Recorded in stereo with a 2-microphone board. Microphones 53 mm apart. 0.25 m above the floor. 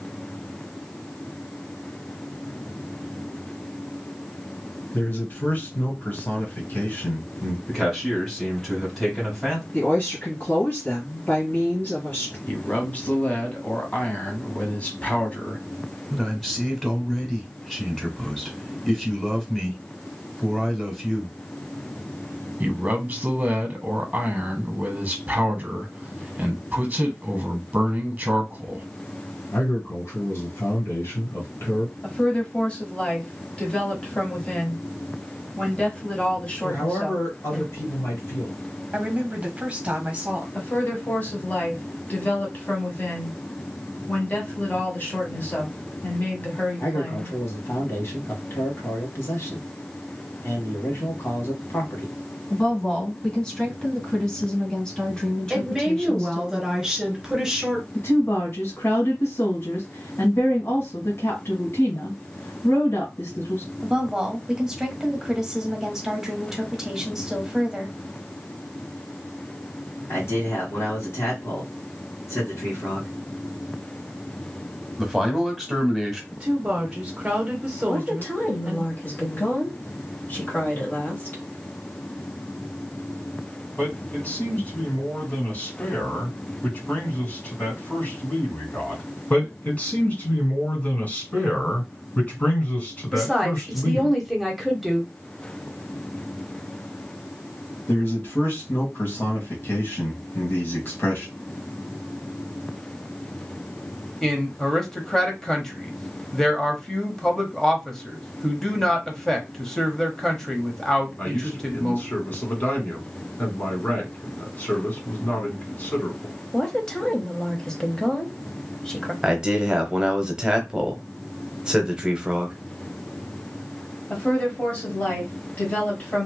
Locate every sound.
4.9 s a man speaking: 35° left (ahead or behind), 2.5 m
7.7 s a man speaking: 5° left (ahead or behind), 1.9 m
9.7 s a woman speaking: 30° left (ahead or behind), 1.7 m
12.5 s a man speaking: 30° left (ahead or behind), 1.3 m
16.1 s a man speaking: 5° left (ahead or behind), 1.5 m
22.6 s a man speaking: 25° right (ahead or behind), 1.1 m
29.5 s a man speaking: 60° left (ahead or behind), 2.5 m
32.0 s a woman speaking: 20° left (ahead or behind), 1.5 m
36.6 s a man speaking: 60° left (ahead or behind), 2 m
38.9 s a woman speaking: 25° right (ahead or behind), 1.3 m
40.5 s a woman speaking: 35° left (ahead or behind), 1.7 m
46.8 s a man speaking: 50° left (ahead or behind), 1.8 m
52.5 s a woman speaking: 15° left (ahead or behind), 1.9 m
55.5 s a woman speaking: 5° right (ahead or behind), 1.9 m
58.0 s a woman speaking: 50° left (ahead or behind), 1.5 m
63.8 s a woman speaking: 5° right (ahead or behind), 1.3 m
70.1 s a man speaking: 55° left (ahead or behind), 1.8 m
75.0 s a man speaking: centre (ahead or behind), 1.4 m
76.3 s a woman speaking: 20° right (ahead or behind), 1.0 m
77.8 s a woman speaking: 35° left (ahead or behind), 1.8 m
83.8 s a man speaking: 30° left (ahead or behind), 2.5 m
89.3 s a man speaking: 30° left (ahead or behind), 2.5 m
93.1 s a woman speaking: centre (ahead or behind), 1.0 m
97.9 s a man speaking: 45° left (ahead or behind), 1.7 m
104.2 s a man speaking: 10° left (ahead or behind), 0.9 m
111.2 s a man speaking: 35° left (ahead or behind), 1.9 m
116.5 s a woman speaking: 10° left (ahead or behind), 1.0 m
119.2 s a man speaking: 15° right (ahead or behind), 0.9 m
124.1 s a woman speaking: 30° left (ahead or behind), 1.8 m